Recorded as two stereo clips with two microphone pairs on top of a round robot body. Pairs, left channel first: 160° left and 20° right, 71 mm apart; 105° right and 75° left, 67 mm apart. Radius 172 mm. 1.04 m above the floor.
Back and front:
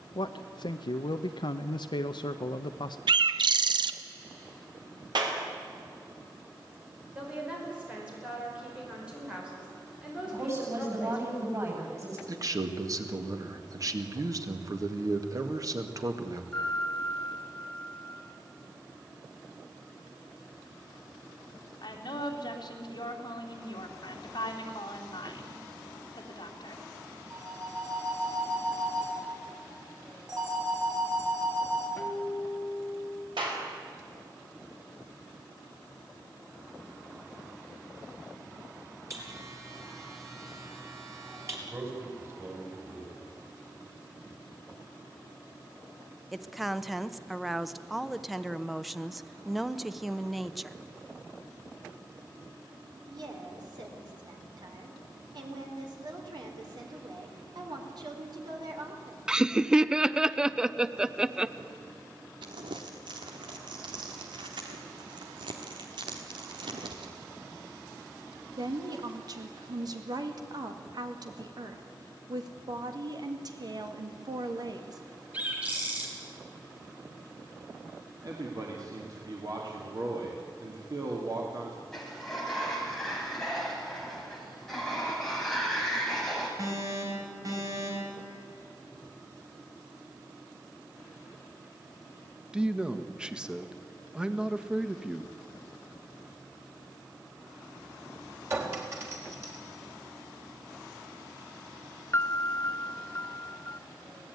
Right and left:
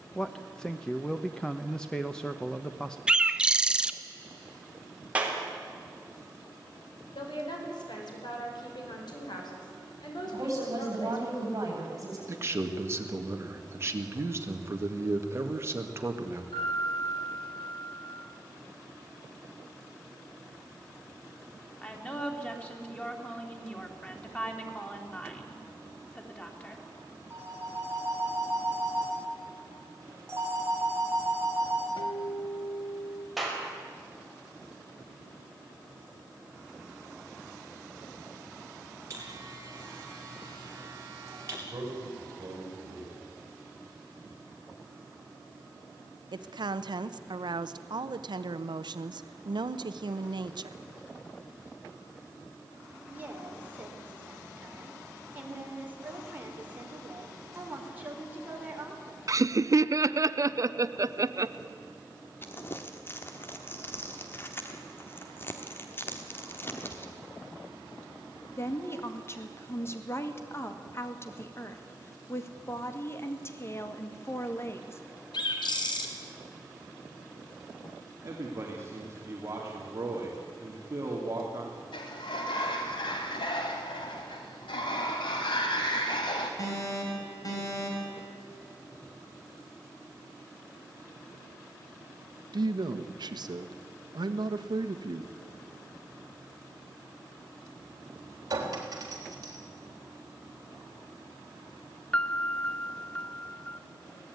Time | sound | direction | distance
0.1 | a man speaking | 175° left | 0.8 m
3.1 | a bird | straight ahead | 0.8 m
5.2 | a clap | 5° left | 3 m
7.2 | a woman speaking | 95° right | 5.5 m
10.2 | a woman speaking | 30° left | 8.5 m
12.3 | a man speaking | 20° left | 2.5 m
16.5 | a piano | 115° right | 8.5 m
21.8 | a woman speaking | 175° right | 3 m
27.3 | a phone ringing | 20° left | 9 m
32.0 | a guitar | 125° right | 2 m
33.4 | a clap | 15° right | 4.5 m
39.1 | a buzzer | 30° left | 3.5 m
41.6 | a man speaking | 35° left | 6 m
46.3 | a woman speaking | 70° left | 1.0 m
53.1 | a woman speaking | 10° left | 4 m
59.3 | laughter | 65° left | 0.9 m
62.4 | crumpling | 45° right | 1.0 m
68.6 | a woman speaking | 50° right | 2 m
75.3 | a bird | 90° right | 2 m
78.2 | a man speaking | 20° left | 2.5 m
81.9 | a sliding door | 110° right | 1.7 m
86.6 | an alarm | 65° right | 5.5 m
92.5 | a man speaking | 60° left | 1.6 m
98.5 | a clink | 35° left | 3.5 m
102.1 | a piano | 170° right | 0.8 m